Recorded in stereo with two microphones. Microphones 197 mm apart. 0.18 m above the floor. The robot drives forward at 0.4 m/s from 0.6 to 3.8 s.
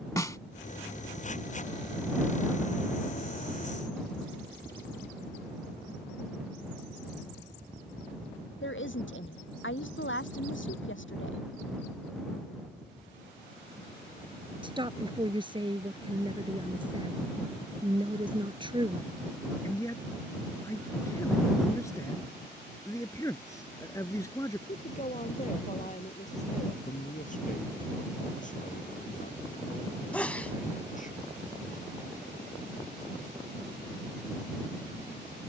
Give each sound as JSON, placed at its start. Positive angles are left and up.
{"t": 0.2, "sound": "a snare drum", "side_deg": 15}
{"t": 8.6, "sound": "a woman speaking", "side_deg": 75}
{"t": 14.6, "sound": "a woman speaking", "side_deg": -25}
{"t": 19.6, "sound": "a man speaking", "side_deg": 15}
{"t": 24.7, "sound": "a woman speaking", "side_deg": 40}
{"t": 26.9, "sound": "a man speaking", "side_deg": 40}
{"t": 30.1, "sound": "a sneeze", "side_deg": 5}